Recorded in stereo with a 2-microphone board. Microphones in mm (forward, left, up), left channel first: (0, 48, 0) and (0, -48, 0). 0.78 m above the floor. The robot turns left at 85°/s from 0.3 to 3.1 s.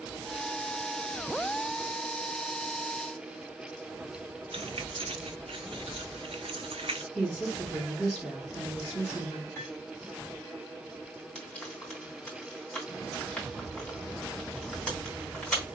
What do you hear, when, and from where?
4.5 s keys jangling: 80° right, 0.7 m
7.2 s a woman speaking: 10° left (ahead or behind), 2.5 m
9.6 s cutlery clinking: 25° left (ahead or behind), 2.5 m
11.3 s frying: 15° left (ahead or behind), 3 m